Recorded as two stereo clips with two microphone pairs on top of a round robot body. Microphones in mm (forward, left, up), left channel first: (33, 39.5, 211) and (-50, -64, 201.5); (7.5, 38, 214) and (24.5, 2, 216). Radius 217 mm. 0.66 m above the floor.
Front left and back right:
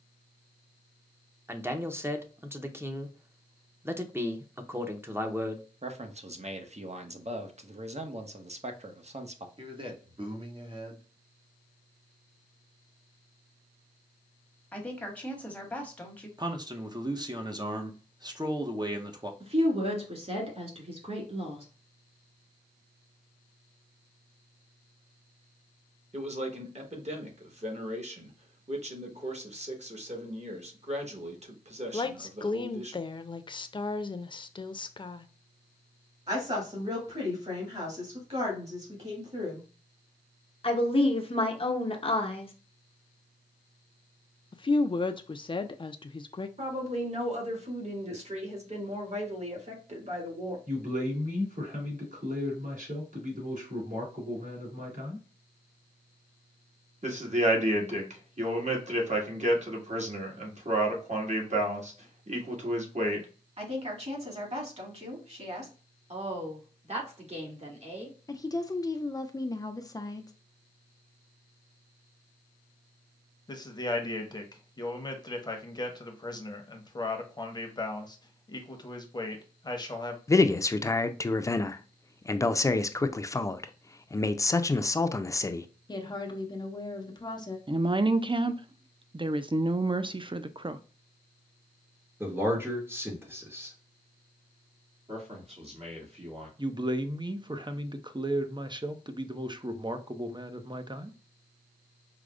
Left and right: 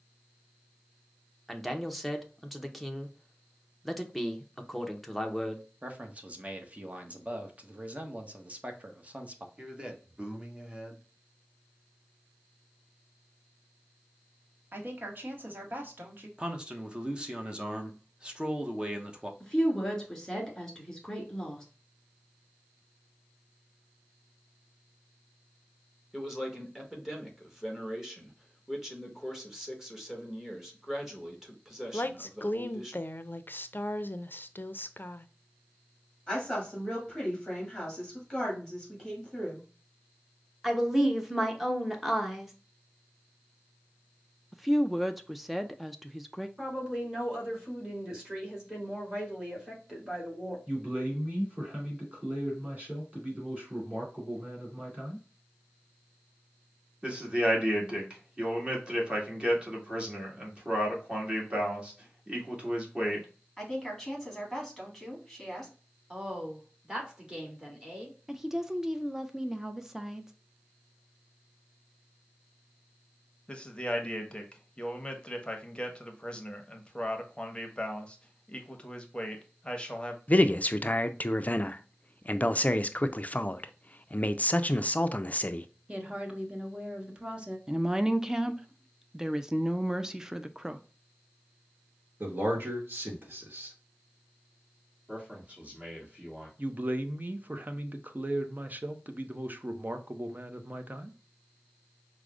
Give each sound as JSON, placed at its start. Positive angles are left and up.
{"t": 1.5, "sound": "a man speaking", "azimuth_deg": -165, "distance_m": 0.8}
{"t": 5.8, "sound": "a man speaking", "azimuth_deg": -120, "distance_m": 0.9}
{"t": 9.6, "sound": "a man speaking", "azimuth_deg": -125, "distance_m": 1.3}
{"t": 14.7, "sound": "a woman speaking", "azimuth_deg": -30, "distance_m": 1.3}
{"t": 16.4, "sound": "a man speaking", "azimuth_deg": -120, "distance_m": 0.9}
{"t": 19.4, "sound": "a woman speaking", "azimuth_deg": -160, "distance_m": 2.0}
{"t": 26.1, "sound": "a man speaking", "azimuth_deg": -145, "distance_m": 1.3}
{"t": 31.9, "sound": "a woman speaking", "azimuth_deg": 100, "distance_m": 0.6}
{"t": 36.3, "sound": "a woman speaking", "azimuth_deg": -150, "distance_m": 1.9}
{"t": 40.6, "sound": "a woman speaking", "azimuth_deg": 20, "distance_m": 1.2}
{"t": 44.5, "sound": "a woman speaking", "azimuth_deg": 25, "distance_m": 0.6}
{"t": 46.6, "sound": "a woman speaking", "azimuth_deg": -140, "distance_m": 2.0}
{"t": 50.7, "sound": "a man speaking", "azimuth_deg": -125, "distance_m": 2.5}
{"t": 57.0, "sound": "a man speaking", "azimuth_deg": -130, "distance_m": 1.6}
{"t": 63.6, "sound": "a woman speaking", "azimuth_deg": -155, "distance_m": 2.0}
{"t": 66.1, "sound": "a woman speaking", "azimuth_deg": -135, "distance_m": 1.8}
{"t": 68.3, "sound": "a woman speaking", "azimuth_deg": 10, "distance_m": 0.7}
{"t": 73.5, "sound": "a man speaking", "azimuth_deg": 85, "distance_m": 1.1}
{"t": 80.3, "sound": "a man speaking", "azimuth_deg": 110, "distance_m": 0.5}
{"t": 85.9, "sound": "a woman speaking", "azimuth_deg": -5, "distance_m": 1.1}
{"t": 87.7, "sound": "a woman speaking", "azimuth_deg": -140, "distance_m": 0.6}
{"t": 92.2, "sound": "a man speaking", "azimuth_deg": -65, "distance_m": 1.2}
{"t": 95.1, "sound": "a man speaking", "azimuth_deg": -120, "distance_m": 1.6}
{"t": 96.6, "sound": "a man speaking", "azimuth_deg": -95, "distance_m": 0.7}